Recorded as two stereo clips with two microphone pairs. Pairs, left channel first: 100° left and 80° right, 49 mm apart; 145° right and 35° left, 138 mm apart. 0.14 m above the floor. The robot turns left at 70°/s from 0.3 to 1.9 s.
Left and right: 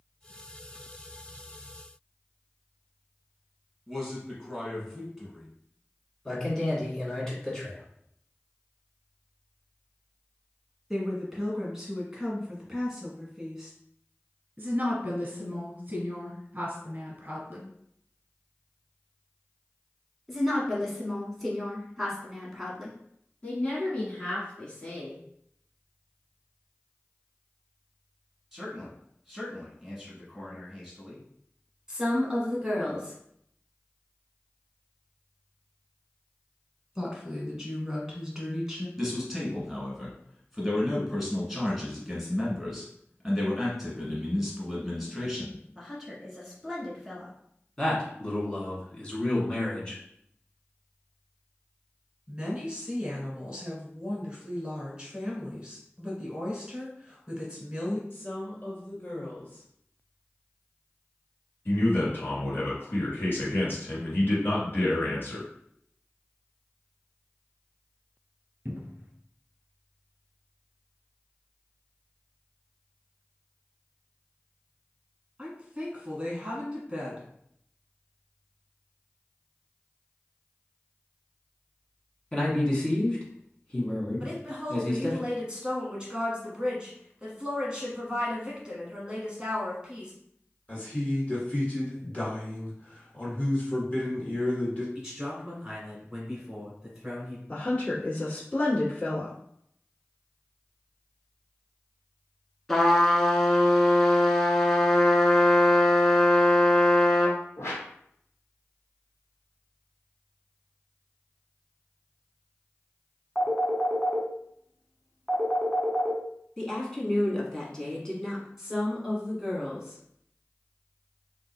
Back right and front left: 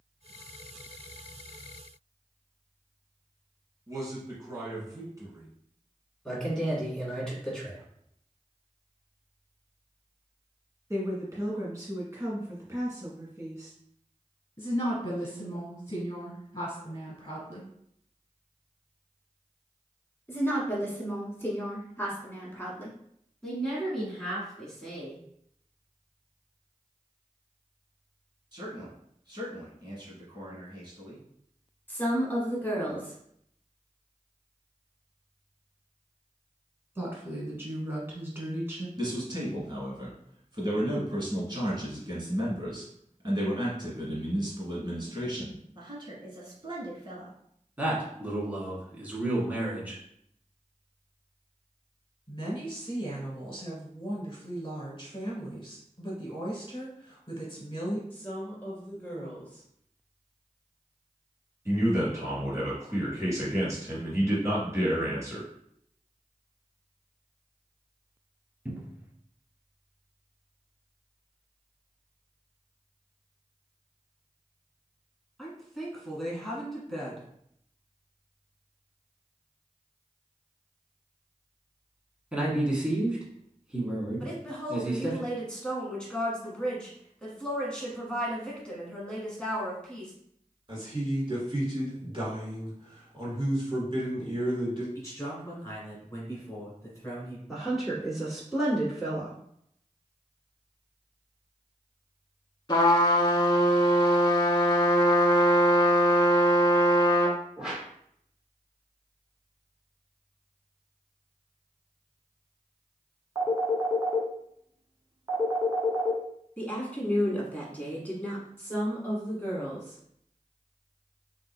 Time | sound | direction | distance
3.9 | a man speaking | 20° left | 1.4 m
6.2 | a man speaking | 145° left | 1.4 m
10.9 | a woman speaking | straight ahead | 1.6 m
14.6 | a woman speaking | 120° right | 1.4 m
20.3 | a woman speaking | 165° right | 1.0 m
23.4 | a woman speaking | 135° left | 1.6 m
28.5 | a man speaking | 10° left | 1.5 m
31.9 | a woman speaking | 120° right | 1.1 m
37.0 | a woman speaking | 10° right | 1.1 m
39.0 | a man speaking | 10° left | 1.4 m
45.8 | a woman speaking | 10° left | 1.6 m
47.8 | a man speaking | 90° left | 1.2 m
52.3 | a woman speaking | 135° right | 1.3 m
58.1 | a woman speaking | 140° left | 1.7 m
61.6 | a man speaking | 95° left | 1.9 m
68.7 | a cupboard door | 45° right | 0.6 m
75.4 | a woman speaking | 65° right | 1.1 m
82.3 | a man speaking | 105° left | 1.2 m
84.2 | a woman speaking | 85° right | 1.0 m
90.7 | a man speaking | 60° left | 2 m
95.0 | a man speaking | 145° right | 1.5 m
97.5 | a woman speaking | 120° left | 1.7 m
102.7 | a trumpet | straight behind | 0.6 m
107.6 | a whoosh | 120° left | 1.2 m
113.3 | a phone ringing | 45° left | 0.7 m
116.6 | a woman speaking | 155° left | 1.1 m
118.6 | a woman speaking | 150° right | 1.3 m